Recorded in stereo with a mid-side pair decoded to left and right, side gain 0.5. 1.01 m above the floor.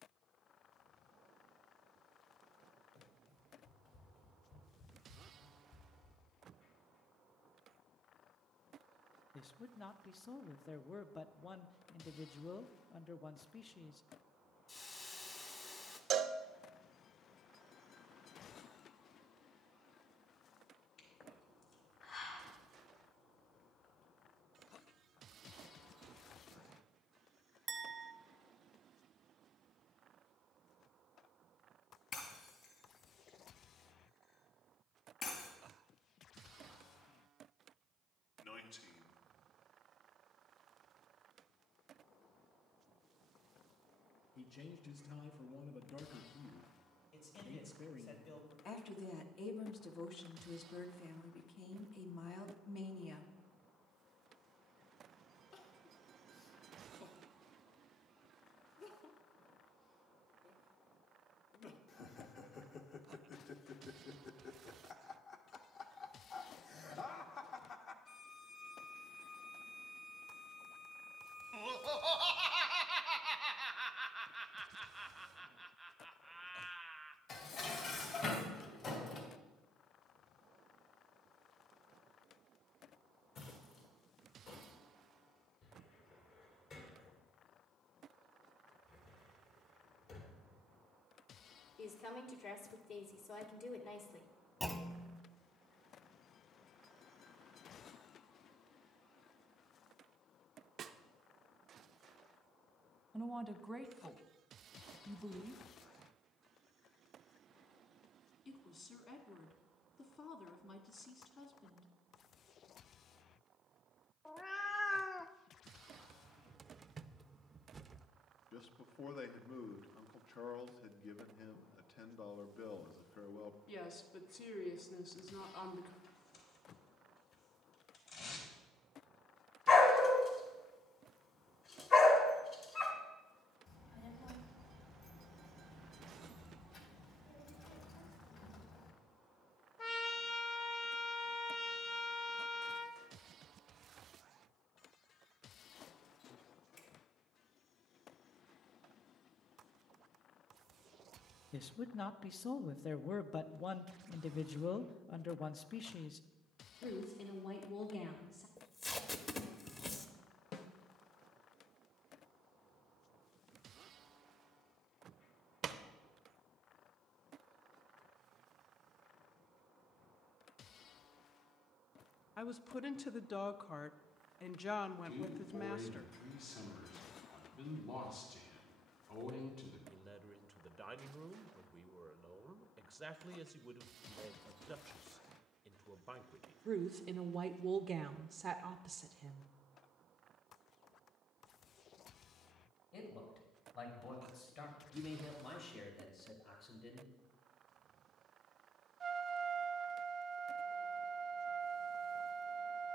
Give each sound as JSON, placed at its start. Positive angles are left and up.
{"t": 3.0, "sound": "running footsteps", "azimuth_deg": 65, "distance_m": 4.5}
{"t": 9.3, "sound": "a man speaking", "azimuth_deg": 30, "distance_m": 0.6}
{"t": 14.7, "sound": "a hiss", "azimuth_deg": 35, "distance_m": 1.6}
{"t": 16.1, "sound": "a cowbell", "azimuth_deg": -60, "distance_m": 0.6}
{"t": 21.0, "sound": "a pop", "azimuth_deg": 60, "distance_m": 3.0}
{"t": 27.7, "sound": "a clink", "azimuth_deg": -35, "distance_m": 0.7}
{"t": 32.1, "sound": "breaking glass", "azimuth_deg": 55, "distance_m": 4.0}
{"t": 38.4, "sound": "a man speaking", "azimuth_deg": 60, "distance_m": 1.0}
{"t": 44.4, "sound": "a man speaking", "azimuth_deg": 60, "distance_m": 0.9}
{"t": 47.1, "sound": "a man speaking", "azimuth_deg": 65, "distance_m": 4.5}
{"t": 48.6, "sound": "a woman speaking", "azimuth_deg": 60, "distance_m": 1.3}
{"t": 55.5, "sound": "crying", "azimuth_deg": 55, "distance_m": 1.1}
{"t": 61.9, "sound": "laughter", "azimuth_deg": 50, "distance_m": 1.2}
{"t": 68.0, "sound": "a violin", "azimuth_deg": 40, "distance_m": 1.1}
{"t": 71.5, "sound": "laughter", "azimuth_deg": -10, "distance_m": 0.9}
{"t": 77.3, "sound": "dishes clattering", "azimuth_deg": 55, "distance_m": 3.0}
{"t": 83.3, "sound": "footsteps", "azimuth_deg": 70, "distance_m": 4.0}
{"t": 85.6, "sound": "a cupboard door", "azimuth_deg": 65, "distance_m": 3.0}
{"t": 91.8, "sound": "a woman speaking", "azimuth_deg": 70, "distance_m": 2.5}
{"t": 94.6, "sound": "a clunk", "azimuth_deg": 15, "distance_m": 1.1}
{"t": 100.8, "sound": "a snare drum", "azimuth_deg": -60, "distance_m": 0.6}
{"t": 103.1, "sound": "a woman speaking", "azimuth_deg": -5, "distance_m": 0.9}
{"t": 108.5, "sound": "a woman speaking", "azimuth_deg": 45, "distance_m": 2.5}
{"t": 114.2, "sound": "a cat meowing", "azimuth_deg": 20, "distance_m": 0.5}
{"t": 116.1, "sound": "a cupboard door", "azimuth_deg": -35, "distance_m": 0.6}
{"t": 118.5, "sound": "a man speaking", "azimuth_deg": 55, "distance_m": 0.9}
{"t": 123.7, "sound": "a woman speaking", "azimuth_deg": 65, "distance_m": 1.5}
{"t": 126.0, "sound": "tearing paper", "azimuth_deg": 65, "distance_m": 3.5}
{"t": 129.7, "sound": "a dog barking", "azimuth_deg": 50, "distance_m": 2.0}
{"t": 133.7, "sound": "a child speaking", "azimuth_deg": 60, "distance_m": 4.0}
{"t": 139.8, "sound": "a trumpet", "azimuth_deg": 45, "distance_m": 1.2}
{"t": 146.8, "sound": "a finger snap", "azimuth_deg": 50, "distance_m": 2.0}
{"t": 151.5, "sound": "a man speaking", "azimuth_deg": 50, "distance_m": 0.7}
{"t": 156.8, "sound": "a woman speaking", "azimuth_deg": 55, "distance_m": 1.3}
{"t": 158.6, "sound": "tape being pulled", "azimuth_deg": 25, "distance_m": 1.0}
{"t": 160.5, "sound": "a snare drum", "azimuth_deg": 65, "distance_m": 0.9}
{"t": 165.6, "sound": "a pop", "azimuth_deg": -55, "distance_m": 0.7}
{"t": 172.4, "sound": "a woman speaking", "azimuth_deg": 35, "distance_m": 0.6}
{"t": 175.0, "sound": "a man speaking", "azimuth_deg": 65, "distance_m": 1.9}
{"t": 179.9, "sound": "a man speaking", "azimuth_deg": -20, "distance_m": 0.7}
{"t": 186.7, "sound": "a woman speaking", "azimuth_deg": -50, "distance_m": 0.6}
{"t": 192.9, "sound": "a man speaking", "azimuth_deg": 65, "distance_m": 5.0}
{"t": 194.9, "sound": "a man speaking", "azimuth_deg": 45, "distance_m": 3.0}
{"t": 199.0, "sound": "a trumpet", "azimuth_deg": -45, "distance_m": 0.5}